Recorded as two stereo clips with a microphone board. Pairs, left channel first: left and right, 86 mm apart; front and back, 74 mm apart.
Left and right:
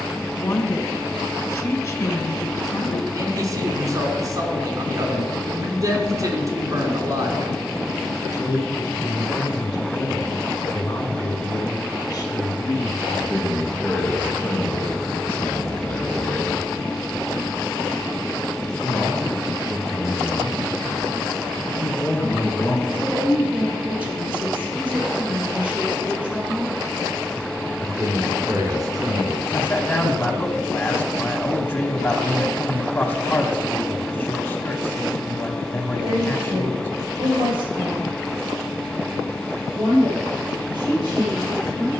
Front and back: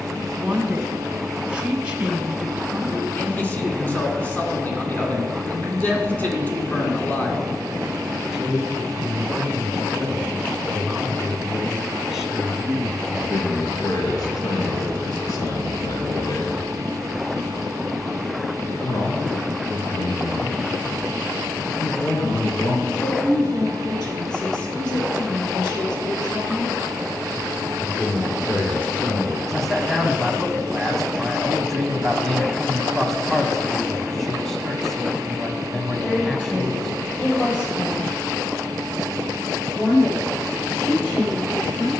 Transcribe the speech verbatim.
One day, she changed entirely. And he seated himself sullenly on the oven, and condemned Tibby to be burned alive. Tilly became frightened and fled, allowing her to break her spare feet. Tibby prepared his grandmother and son went away. I sat down in my book class and my old dream about being coming across the harbor. She was searching like memory and action. It was one day she changed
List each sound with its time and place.
0.4 s a woman speaking: 115° left, 1.4 m
3.1 s a man speaking: 60° right, 2.5 m
8.3 s a man speaking: 100° left, 1.9 m
13.1 s a man speaking: 25° left, 3 m
18.8 s a man speaking: 10° left, 2.5 m
22.9 s a woman speaking: 15° right, 4.5 m
27.8 s a man speaking: 60° right, 2.5 m
29.5 s a man speaking: 80° left, 1.4 m
36.0 s a woman speaking: 65° right, 5 m
39.7 s a woman speaking: 65° right, 3.5 m